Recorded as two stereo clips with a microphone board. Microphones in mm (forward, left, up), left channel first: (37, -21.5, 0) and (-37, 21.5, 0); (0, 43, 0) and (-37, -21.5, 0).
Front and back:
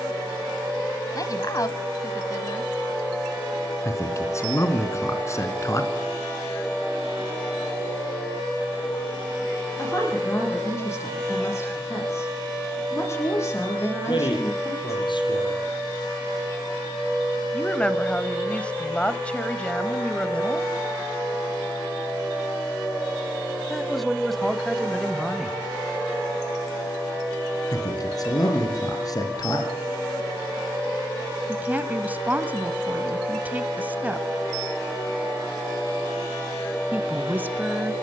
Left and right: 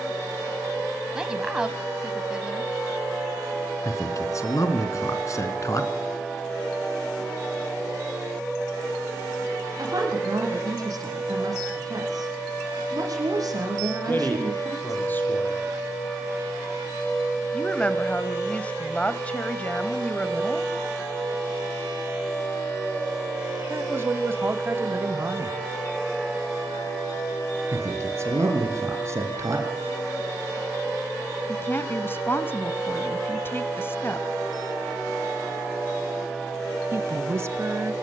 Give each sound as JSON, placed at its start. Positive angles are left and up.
{"t": 1.1, "sound": "a woman speaking", "azimuth_deg": -45, "distance_m": 1.3}
{"t": 3.9, "sound": "a man speaking", "azimuth_deg": 20, "distance_m": 3.0}
{"t": 9.8, "sound": "a woman speaking", "azimuth_deg": -85, "distance_m": 9.0}
{"t": 14.1, "sound": "a man speaking", "azimuth_deg": -5, "distance_m": 6.5}
{"t": 17.5, "sound": "a woman speaking", "azimuth_deg": 20, "distance_m": 1.3}
{"t": 23.7, "sound": "a man speaking", "azimuth_deg": -115, "distance_m": 1.4}
{"t": 27.7, "sound": "a man speaking", "azimuth_deg": -70, "distance_m": 4.5}
{"t": 31.5, "sound": "a woman speaking", "azimuth_deg": 90, "distance_m": 1.2}
{"t": 36.9, "sound": "a woman speaking", "azimuth_deg": -150, "distance_m": 1.3}